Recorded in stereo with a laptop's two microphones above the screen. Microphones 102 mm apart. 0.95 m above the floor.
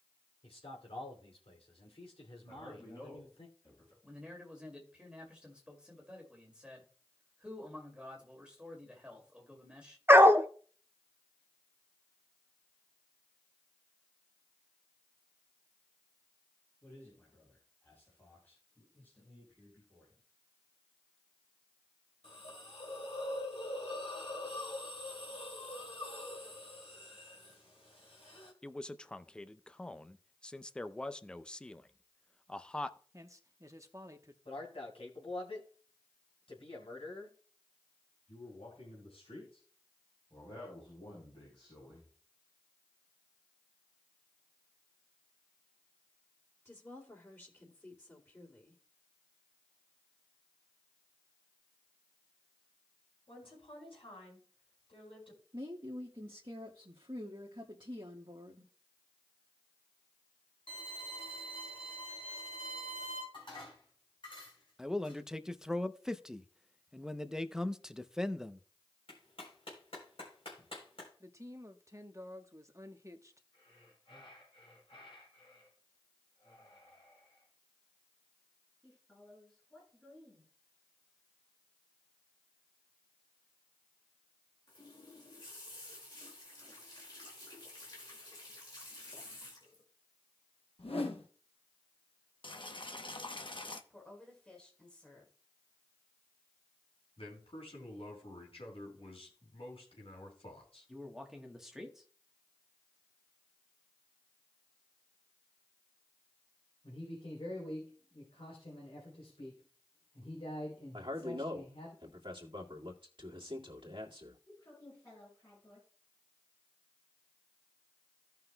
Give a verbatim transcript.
He stopped at all of these places and feasted his mind more than you would think. When the narrative was ended, Pir Napishtim spoke sympathetically and said, "Who among the gods will restore thee to health, O Gilgamesh?" "What is it, my brother?" asked the fox, who instantly appeared before him. It was a truncated cone, since there was no ceiling. A hot... Hence, it is folly to... But art thou capable of it? To be a murderer? You were walking in the streets? Well, that was one big silly. "'Tis well for her she can sleep so purely." Once upon a time, there lived a... Maybe we can scare up some fruit or a cup of tea on board. I will undertake to throw up fifty, and when the day comes, to defend them. The team of ten dogs was unhitched. He follows what dream? Pour over the fish and serve. Then personal love for each other was most in our thoughts. You were walking in the streets? When he became very weak, it cost him an effort to speak, and he died in... I hardly know, and Professor Bumper looked to Jacinto to answer. "You croaking fellow," cried Lord.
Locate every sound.
0.4 s a man speaking: 75° left (ahead or behind), 2.5 m
2.5 s a man speaking: 45° left (ahead or behind), 7 m
4.0 s a man speaking: 10° right (ahead or behind), 2 m
10.1 s a dog barking: 25° right (ahead or behind), 0.8 m
16.8 s a man speaking: 20° left (ahead or behind), 4 m
22.2 s a hiss: 70° left (ahead or behind), 2.5 m
28.6 s a man speaking: 10° left (ahead or behind), 0.6 m
33.1 s a man speaking: 30° right (ahead or behind), 0.9 m
34.5 s a man speaking: 70° left (ahead or behind), 3 m
38.3 s a man speaking: 75° left (ahead or behind), 4 m
40.3 s a man speaking: 50° left (ahead or behind), 5 m
46.6 s a woman speaking: 25° left (ahead or behind), 2.5 m
53.3 s a woman speaking: 65° left (ahead or behind), 5 m
55.5 s a woman speaking: 50° right (ahead or behind), 1.3 m
60.7 s a violin: 65° left (ahead or behind), 2.5 m
63.3 s dishes clattering: 55° left (ahead or behind), 4.5 m
64.8 s a man speaking: 5° right (ahead or behind), 0.7 m
69.1 s a clap: 70° left (ahead or behind), 4 m
71.2 s a woman speaking: 30° right (ahead or behind), 1.0 m
73.5 s breathing: 60° left (ahead or behind), 4.5 m
78.8 s a woman speaking: 5° left (ahead or behind), 5 m
84.7 s a running tap: 45° left (ahead or behind), 2.5 m
90.8 s a whoosh: 70° left (ahead or behind), 1.1 m
92.4 s boiling: 55° left (ahead or behind), 0.8 m
93.9 s a woman speaking: 10° left (ahead or behind), 1.7 m
97.2 s a man speaking: 75° left (ahead or behind), 4 m
100.9 s a man speaking: 5° right (ahead or behind), 1.1 m
106.8 s a man speaking: 65° left (ahead or behind), 3 m
110.9 s a man speaking: 55° right (ahead or behind), 2 m
114.5 s a woman speaking: 35° left (ahead or behind), 6 m